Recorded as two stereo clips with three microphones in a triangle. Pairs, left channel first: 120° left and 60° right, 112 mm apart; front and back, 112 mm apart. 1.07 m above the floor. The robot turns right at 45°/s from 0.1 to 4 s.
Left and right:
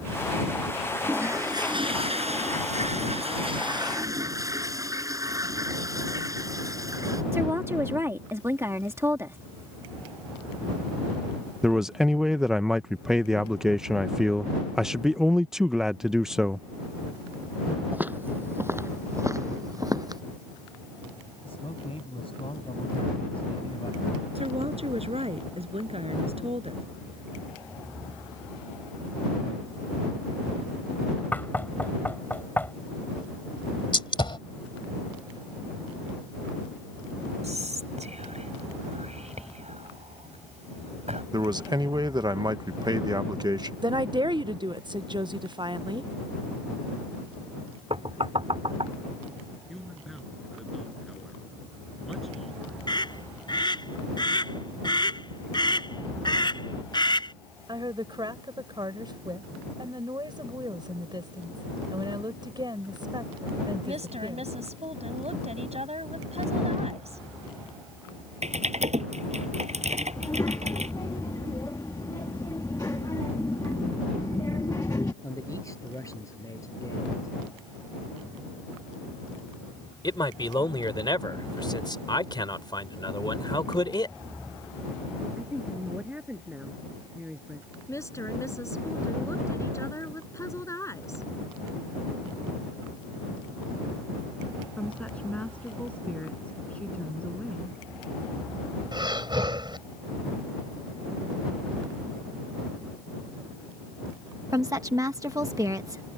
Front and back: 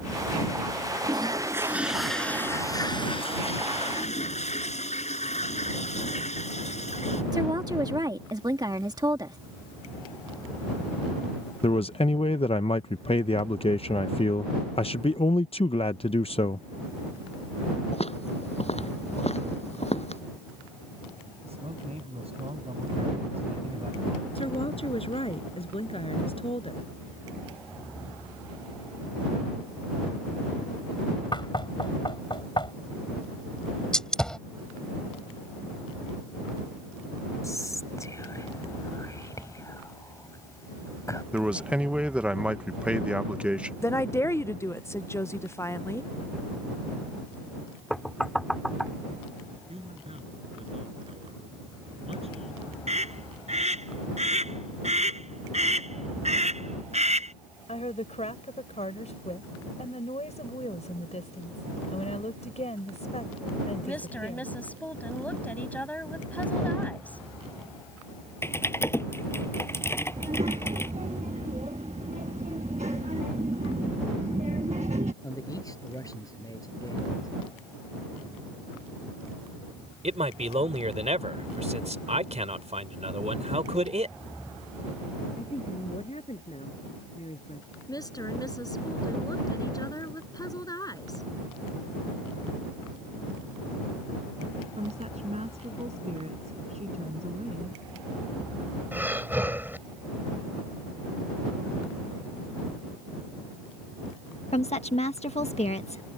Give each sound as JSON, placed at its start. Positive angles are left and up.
{"t": 1.1, "sound": "a toilet flushing", "azimuth_deg": -135}
{"t": 7.3, "sound": "a woman speaking", "azimuth_deg": -125}
{"t": 11.6, "sound": "a man speaking", "azimuth_deg": 25}
{"t": 17.9, "sound": "footsteps", "azimuth_deg": 15}
{"t": 21.4, "sound": "a man speaking", "azimuth_deg": 155}
{"t": 24.4, "sound": "a woman speaking", "azimuth_deg": -35}
{"t": 31.3, "sound": "knocking", "azimuth_deg": 45}
{"t": 33.9, "sound": "a gunshot", "azimuth_deg": 85}
{"t": 37.4, "sound": "whispering", "azimuth_deg": -65}
{"t": 41.3, "sound": "a man speaking", "azimuth_deg": -100}
{"t": 43.8, "sound": "a woman speaking", "azimuth_deg": -55}
{"t": 47.9, "sound": "knocking", "azimuth_deg": -90}
{"t": 49.7, "sound": "a man speaking", "azimuth_deg": -150}
{"t": 52.9, "sound": "a scream", "azimuth_deg": 170}
{"t": 57.7, "sound": "a woman speaking", "azimuth_deg": -10}
{"t": 63.9, "sound": "a woman speaking", "azimuth_deg": -75}
{"t": 68.4, "sound": "typing on a keyboard", "azimuth_deg": -70}
{"t": 70.2, "sound": "a child speaking", "azimuth_deg": 175}
{"t": 75.2, "sound": "a man speaking", "azimuth_deg": 60}
{"t": 80.0, "sound": "a man speaking", "azimuth_deg": 170}
{"t": 85.4, "sound": "a woman speaking", "azimuth_deg": 15}
{"t": 87.9, "sound": "a woman speaking", "azimuth_deg": 55}
{"t": 94.8, "sound": "a woman speaking", "azimuth_deg": -160}
{"t": 98.9, "sound": "breathing", "azimuth_deg": -105}
{"t": 104.5, "sound": "a woman speaking", "azimuth_deg": -5}